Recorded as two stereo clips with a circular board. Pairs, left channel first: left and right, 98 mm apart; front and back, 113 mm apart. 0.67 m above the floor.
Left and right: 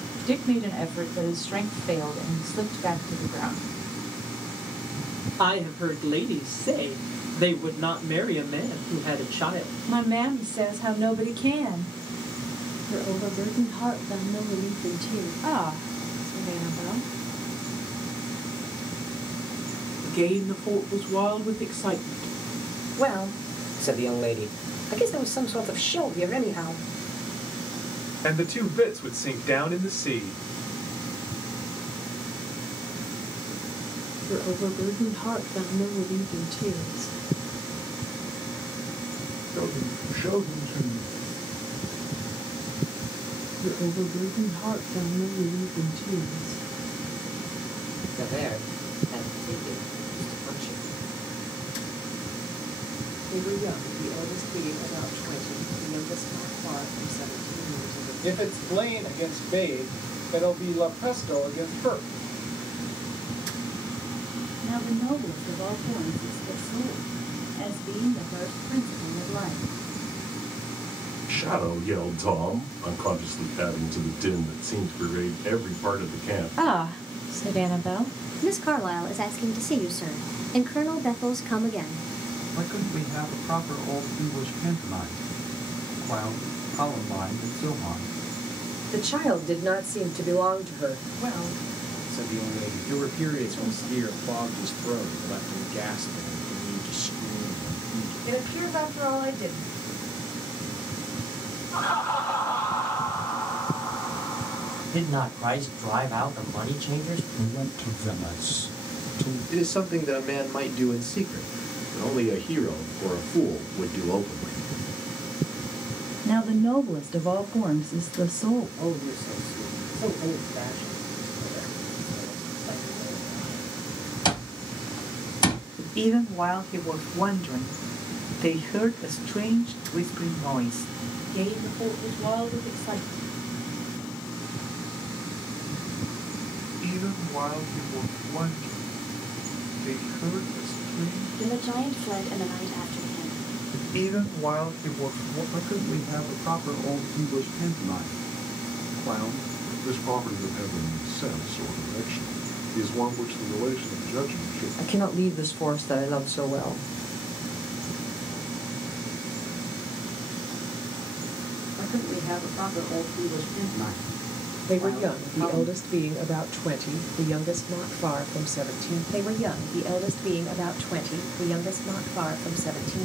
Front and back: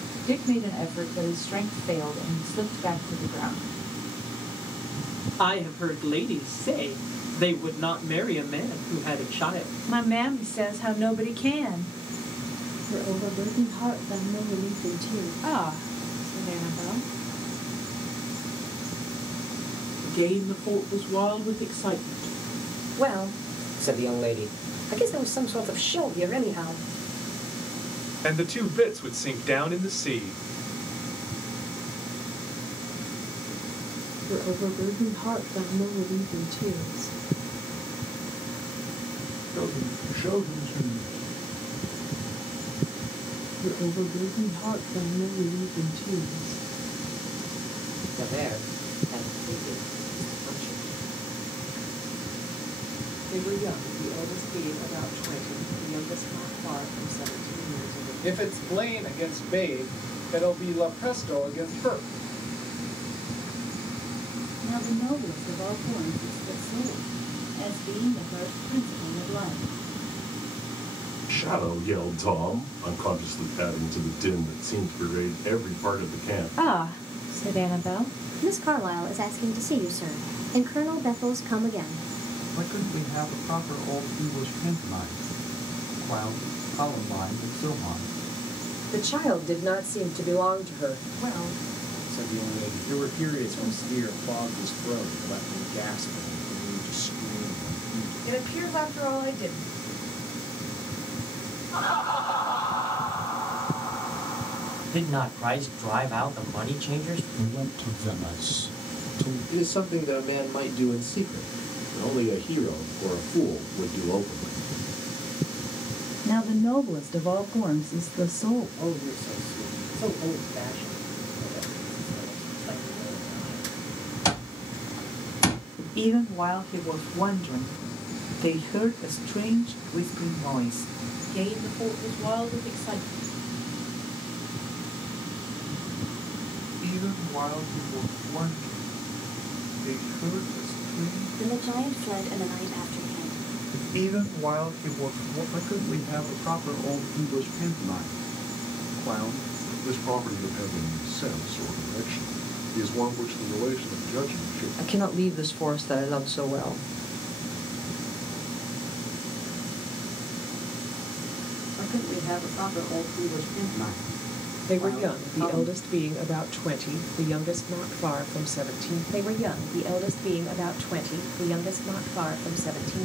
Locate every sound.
0.3 s a woman speaking: 5° right, 1.2 m
5.4 s a woman speaking: 65° right, 1.3 m
9.9 s a woman speaking: 80° right, 0.7 m
12.9 s a woman speaking: 170° right, 0.8 m
15.4 s a woman speaking: 95° right, 0.5 m
20.0 s a woman speaking: 10° left, 1.0 m
23.0 s a man speaking: 135° left, 0.7 m
28.2 s a man speaking: 85° left, 0.8 m
34.3 s a woman speaking: straight behind, 0.6 m
39.5 s a man speaking: 45° right, 1.7 m
43.6 s a woman speaking: 25° right, 0.7 m
48.2 s a man speaking: 175° right, 0.9 m
53.3 s a woman speaking: 65° right, 1.7 m
58.2 s a woman speaking: 65° right, 1.5 m
64.6 s a woman speaking: 35° right, 1.3 m
71.3 s a man speaking: 30° right, 1.4 m
76.6 s a woman speaking: straight ahead, 0.6 m
78.4 s a woman speaking: 170° left, 0.5 m
82.5 s a man speaking: 15° right, 1.2 m
88.9 s a woman speaking: 10° right, 1.2 m
91.2 s a man speaking: 45° right, 1.6 m
92.9 s a man speaking: 15° right, 0.8 m
98.2 s a woman speaking: 55° right, 1.5 m
101.7 s laughter: 40° left, 1.1 m
104.9 s a man speaking: 105° right, 1.5 m
107.4 s a man speaking: 145° left, 0.8 m
109.5 s a man speaking: 10° left, 0.8 m
116.2 s a woman speaking: 25° right, 0.6 m
118.8 s a man speaking: 80° right, 0.8 m
124.2 s an alarm clock: 55° left, 0.7 m
125.8 s a man speaking: 15° left, 1.0 m
131.2 s a woman speaking: 90° right, 1.3 m
136.6 s a man speaking: 165° right, 1.2 m
141.4 s a woman speaking: 140° left, 0.7 m
143.7 s a man speaking: 135° left, 0.7 m
145.5 s a man speaking: 85° right, 1.0 m
149.8 s a man speaking: 120° right, 0.9 m
154.8 s a woman speaking: 70° left, 0.6 m
161.8 s a man speaking: 55° right, 1.4 m
164.7 s a woman speaking: 80° right, 0.6 m
169.1 s a woman speaking: 130° right, 0.5 m